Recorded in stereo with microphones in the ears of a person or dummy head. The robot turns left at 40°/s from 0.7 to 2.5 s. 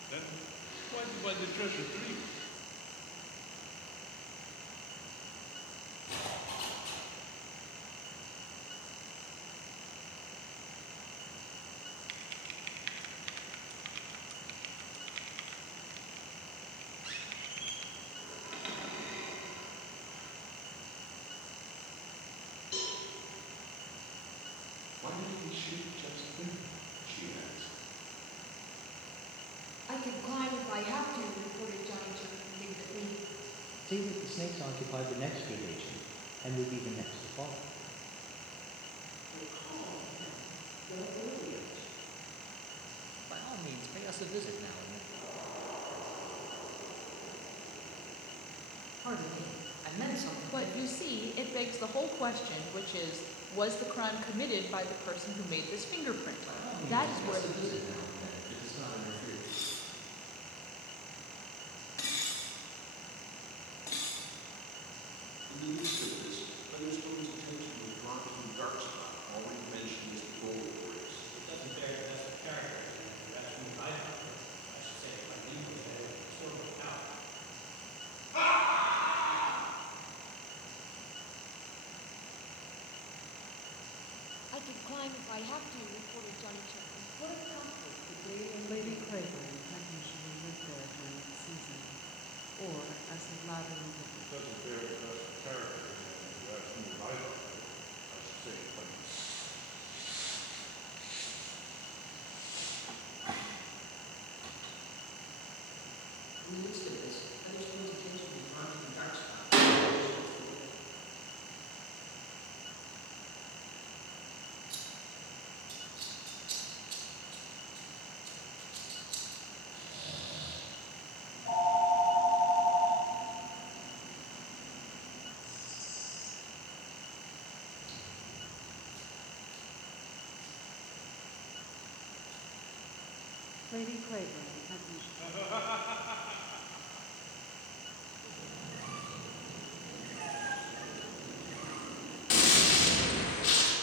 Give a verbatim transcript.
关注关注，这是对。Why didn't she just think? She asked. I can climb if I have to, reported Johnny Chuck indignantly. Say that the snakes occupied the next gradation, and would be the next to fall. Recall the earliest. By all means, pay us a visit now and then. Pardon me, I meant something. But you see, it begs the whole question, which is, was the crime committed by the person who made this fingerprint? Oh, that is where the visit now and then, if it's not interfered. In the midst of this, Featherstone's attention was drawn to the dark spot already mentioned as the goal of race. It doesn't bear the best of character, and that's when I found it. I should say, if I knew it, I would sort of out. I can climb if I have to, reported Johnny Chuck. What a comfort the day when Lady Craven had usually lived there during the season, or as it latterly did. It doesn't bear the best of character, and that's when I found it. I should say, if I knew it. In the midst of this, Featherstone's attention was drawn to the dark spot. Lady Craven had usually.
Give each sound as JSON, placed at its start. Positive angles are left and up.
{"t": 0.1, "sound": "a man speaking", "azimuth_deg": 55, "distance_m": 1.1}
{"t": 6.1, "sound": "a zipper", "side_deg": 45, "distance_m": 2.5}
{"t": 12.1, "sound": "typing on a keyboard", "side_deg": -60, "distance_m": 0.8}
{"t": 17.0, "sound": "a squeak", "side_deg": -10, "distance_m": 1.2}
{"t": 22.7, "sound": "a cowbell", "side_deg": 35, "distance_m": 3.5}
{"t": 25.0, "sound": "a man speaking", "side_deg": -40, "distance_m": 2.5}
{"t": 29.9, "sound": "a woman speaking", "side_deg": 0, "distance_m": 2.5}
{"t": 33.9, "sound": "a man speaking", "side_deg": 0, "distance_m": 0.9}
{"t": 39.3, "sound": "a woman speaking", "side_deg": 55, "distance_m": 1.9}
{"t": 43.3, "sound": "a man speaking", "side_deg": -35, "distance_m": 0.7}
{"t": 45.1, "sound": "an explosion", "side_deg": 5, "distance_m": 1.7}
{"t": 49.0, "sound": "a man speaking", "side_deg": -85, "distance_m": 1.8}
{"t": 50.5, "sound": "a woman speaking", "side_deg": 20, "distance_m": 0.7}
{"t": 56.5, "sound": "a man speaking", "side_deg": -50, "distance_m": 3.5}
{"t": 59.4, "sound": "dishes clattering", "side_deg": 15, "distance_m": 1.1}
{"t": 65.5, "sound": "a man speaking", "side_deg": -80, "distance_m": 2.0}
{"t": 71.3, "sound": "a man speaking", "side_deg": -85, "distance_m": 4.0}
{"t": 78.3, "sound": "a scream", "side_deg": 45, "distance_m": 3.0}
{"t": 84.5, "sound": "a woman speaking", "side_deg": 30, "distance_m": 0.5}
{"t": 87.2, "sound": "a woman speaking", "side_deg": 25, "distance_m": 1.0}
{"t": 88.7, "sound": "a woman speaking", "side_deg": 10, "distance_m": 0.7}
{"t": 94.2, "sound": "a man speaking", "side_deg": -15, "distance_m": 1.2}
{"t": 99.0, "sound": "footsteps", "side_deg": -25, "distance_m": 1.9}
{"t": 102.9, "sound": "a cupboard door", "side_deg": -20, "distance_m": 0.8}
{"t": 106.4, "sound": "a man speaking", "side_deg": 60, "distance_m": 3.0}
{"t": 109.5, "sound": "a door slam", "side_deg": -60, "distance_m": 2.0}
{"t": 114.7, "sound": "scissors", "side_deg": -25, "distance_m": 1.8}
{"t": 119.7, "sound": "snoring", "side_deg": -80, "distance_m": 3.5}
{"t": 121.3, "sound": "a phone ringing", "side_deg": 55, "distance_m": 3.5}
{"t": 125.4, "sound": "a rattle", "side_deg": 40, "distance_m": 0.7}
{"t": 127.7, "sound": "chewing", "side_deg": -35, "distance_m": 3.0}
{"t": 133.7, "sound": "a woman speaking", "side_deg": 10, "distance_m": 0.5}
{"t": 135.2, "sound": "laughter", "side_deg": 15, "distance_m": 2.0}
{"t": 138.2, "sound": "a squeak", "side_deg": -30, "distance_m": 0.7}
{"t": 142.3, "sound": "a gunshot", "side_deg": 45, "distance_m": 1.5}